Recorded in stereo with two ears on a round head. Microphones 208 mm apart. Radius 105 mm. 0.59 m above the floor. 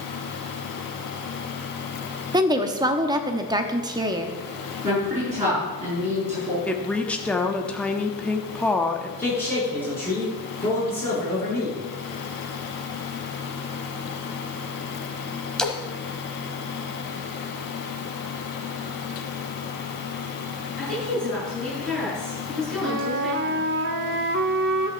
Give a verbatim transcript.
Then they were swallowed up in the dark interior. They're pretty tough and mean to hold. It reached down a tiny pink paw. Big shape, little tree. Gold and silver over me. I think he was about to leave Paris. He was going to his family.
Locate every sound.
2.3 s a woman speaking: 15° right (ahead or behind), 1.0 m
4.8 s a woman speaking: 10° right (ahead or behind), 6.5 m
6.7 s a woman speaking: 5° left (ahead or behind), 1.0 m
9.2 s a man speaking: 10° left (ahead or behind), 7 m
15.6 s a splash: 5° left (ahead or behind), 1.2 m
20.8 s a woman speaking: 5° left (ahead or behind), 6.5 m
22.8 s a flute: 45° right (ahead or behind), 1.0 m